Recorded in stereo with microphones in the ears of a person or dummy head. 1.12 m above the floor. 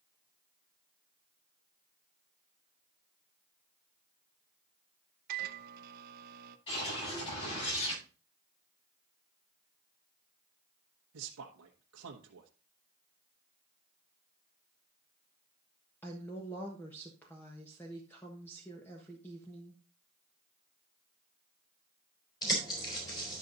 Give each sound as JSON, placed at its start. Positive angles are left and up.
{"t": 5.3, "sound": "a microwave", "side_deg": -50, "distance_m": 1.1}
{"t": 6.7, "sound": "a whoosh", "side_deg": 35, "distance_m": 9.0}
{"t": 11.1, "sound": "a man speaking", "side_deg": -75, "distance_m": 1.4}
{"t": 16.0, "sound": "a woman speaking", "side_deg": 10, "distance_m": 1.4}
{"t": 22.4, "sound": "a bird", "side_deg": 20, "distance_m": 3.5}